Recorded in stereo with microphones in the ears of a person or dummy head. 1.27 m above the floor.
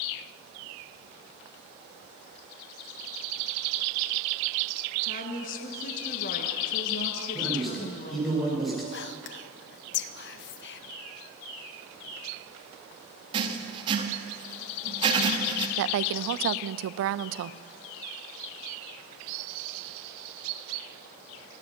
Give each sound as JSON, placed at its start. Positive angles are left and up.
{"t": 5.0, "sound": "a woman speaking", "side_deg": 45, "distance_m": 1.4}
{"t": 7.3, "sound": "a man speaking", "side_deg": 0, "distance_m": 5.0}
{"t": 8.9, "sound": "whispering", "side_deg": 60, "distance_m": 0.7}
{"t": 13.3, "sound": "writing", "side_deg": -30, "distance_m": 1.3}
{"t": 15.8, "sound": "a woman speaking", "side_deg": -70, "distance_m": 0.5}